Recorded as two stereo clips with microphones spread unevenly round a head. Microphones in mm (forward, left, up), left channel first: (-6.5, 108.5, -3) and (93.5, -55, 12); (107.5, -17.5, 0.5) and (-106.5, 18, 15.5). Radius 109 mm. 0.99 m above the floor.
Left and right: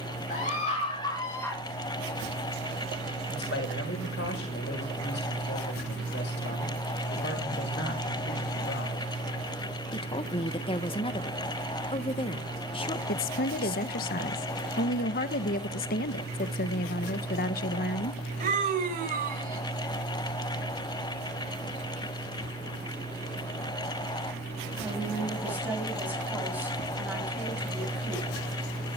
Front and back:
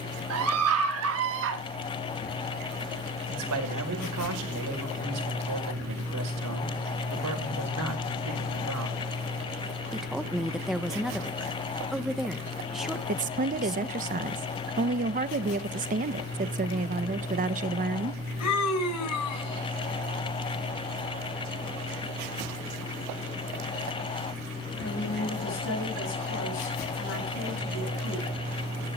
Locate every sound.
0.3 s a scream: 170° left, 2.0 m; by 1.6 s 155° right, 2 m
3.3 s a man speaking: 165° left, 5 m
9.9 s a woman speaking: 80° left, 0.9 m
13.1 s a woman speaking: 125° left, 0.9 m
18.4 s a scream: 15° right, 8 m
24.8 s a woman speaking: 25° left, 6.5 m